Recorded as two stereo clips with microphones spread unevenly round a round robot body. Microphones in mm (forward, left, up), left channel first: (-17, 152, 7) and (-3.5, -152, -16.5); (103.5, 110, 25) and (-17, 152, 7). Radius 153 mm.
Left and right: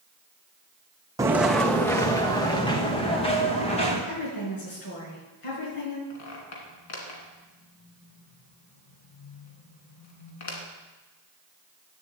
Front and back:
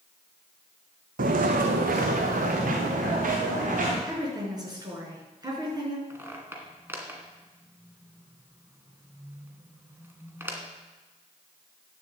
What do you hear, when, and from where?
1.2 s footsteps: 170° right, 1.0 m; by 4.0 s 160° left, 4 m
4.1 s a woman speaking: 105° left, 4.5 m
6.1 s a squeak: 90° left, 2.5 m